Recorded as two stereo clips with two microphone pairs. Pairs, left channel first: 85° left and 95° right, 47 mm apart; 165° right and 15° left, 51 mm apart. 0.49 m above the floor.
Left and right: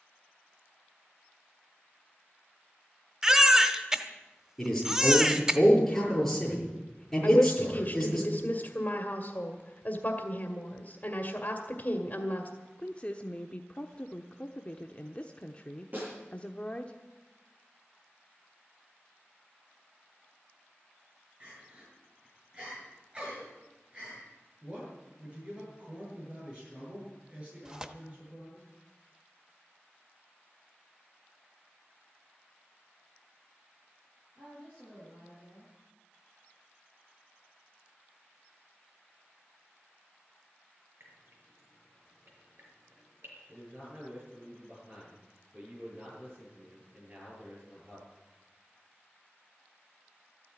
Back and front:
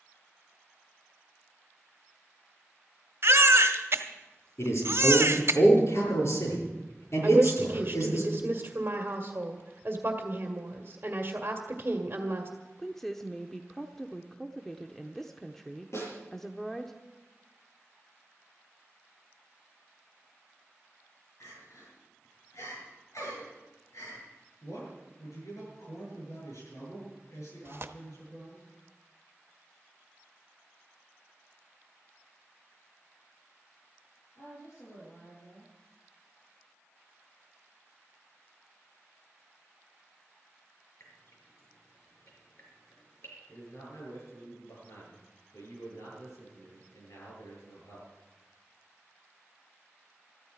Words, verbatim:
It is the oldest old capital city, and I its wish story is sushi the dismissed from my household, as Buckingham was, and I shall ask the king unless Quinces may be profitably cultivated in this country as a variety. What? Would you give up corn without a struggle? asked the operator in surprise. Uh, just a little while ago. It is not my wish to leave you behind, but you would not listen to me, and now there is no help.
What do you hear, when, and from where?
3.2 s a baby crying: 20° right, 1.2 m
4.6 s a man speaking: 170° left, 7.5 m
7.2 s a woman speaking: 60° left, 1.7 m
12.8 s a woman speaking: 120° left, 0.8 m
15.9 s a snare drum: 145° right, 8 m
21.4 s crying: 160° right, 7 m
24.6 s a man speaking: 160° right, 8 m
27.6 s tearing paper: 25° right, 0.8 m
34.4 s a woman speaking: 160° right, 9.5 m
41.0 s dripping: 130° right, 5.5 m
43.5 s a man speaking: 145° right, 9 m